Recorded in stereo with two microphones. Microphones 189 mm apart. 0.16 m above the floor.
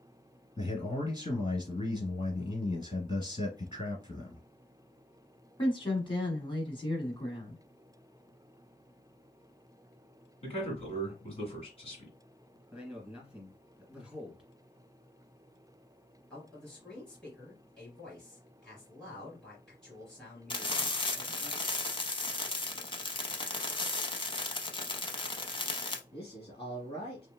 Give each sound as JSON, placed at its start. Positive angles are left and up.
{"t": 0.6, "sound": "a man speaking", "side_deg": 35, "distance_m": 1.5}
{"t": 5.6, "sound": "a woman speaking", "side_deg": 25, "distance_m": 1.1}
{"t": 10.4, "sound": "a man speaking", "side_deg": 30, "distance_m": 1.6}
{"t": 12.7, "sound": "a man speaking", "side_deg": -5, "distance_m": 1.8}
{"t": 16.3, "sound": "a man speaking", "side_deg": 0, "distance_m": 2.5}
{"t": 20.5, "sound": "frying", "side_deg": 25, "distance_m": 0.6}
{"t": 26.1, "sound": "a man speaking", "side_deg": 30, "distance_m": 1.3}